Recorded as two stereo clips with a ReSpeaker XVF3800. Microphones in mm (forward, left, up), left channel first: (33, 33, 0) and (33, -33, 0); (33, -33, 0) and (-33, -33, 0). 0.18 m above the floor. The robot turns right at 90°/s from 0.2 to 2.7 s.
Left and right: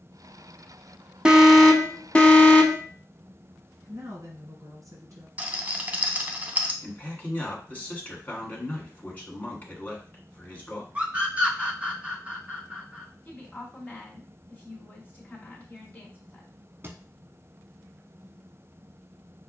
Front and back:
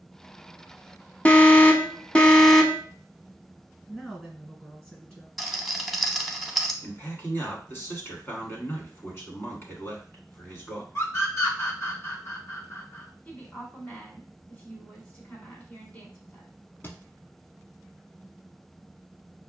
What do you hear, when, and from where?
1.2 s an alarm: 30° right, 0.7 m; by 2.8 s 100° left, 0.7 m
3.9 s a woman speaking: 75° right, 2.0 m
5.4 s a rattle: 90° right, 0.6 m
6.8 s a man speaking: 35° left, 1.4 m
10.9 s a scream: 30° right, 1.6 m
13.2 s a woman speaking: 45° left, 1.7 m
16.8 s a thud: 45° right, 0.6 m